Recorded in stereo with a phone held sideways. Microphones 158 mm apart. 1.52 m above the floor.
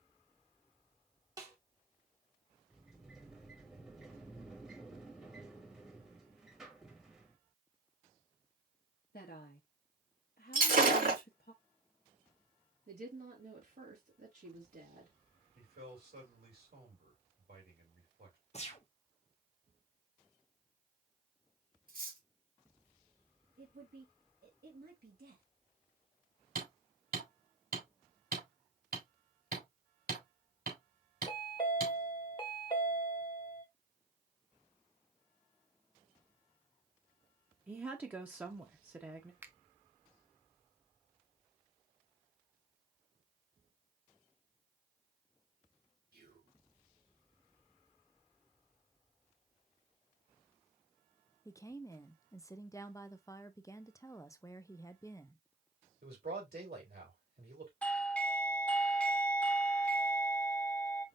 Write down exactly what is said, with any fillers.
Said I, how did you pop? They did not know at first that she was dead. He fell suddenly somber, biting and reflecting. It would be, it, it might be death. He had to go somewhere, said Agnes. He came in, and sitting down by the fire began to tell us where he had been. It was broad daylight now, and he looked...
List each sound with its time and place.
1.4 s a snare drum: 20° right (ahead or behind), 1.7 m
2.7 s a sliding door: 5° right (ahead or behind), 1.9 m
9.1 s a woman speaking: 65° left (ahead or behind), 0.9 m
10.5 s breaking glass: 70° right (ahead or behind), 3.5 m
12.9 s a woman speaking: 80° right, 3.5 m
15.6 s a man speaking: 85° right, 3.5 m
18.5 s a gunshot: 45° left (ahead or behind), 1.0 m
21.9 s cutlery clinking: 65° right (ahead or behind), 2 m
23.6 s a woman speaking: 80° right, 2 m
26.6 s hammering: 70° right (ahead or behind), 3.5 m
31.3 s a chime: 30° left (ahead or behind), 1.5 m
37.7 s a woman speaking: 10° right (ahead or behind), 0.9 m
39.4 s a finger snap: 10° right (ahead or behind), 0.7 m
46.1 s whispering: 80° right, 2.5 m
51.5 s a woman speaking: 20° left (ahead or behind), 0.6 m
56.0 s a man speaking: 80° right, 3.5 m
57.8 s a doorbell: 10° left (ahead or behind), 0.8 m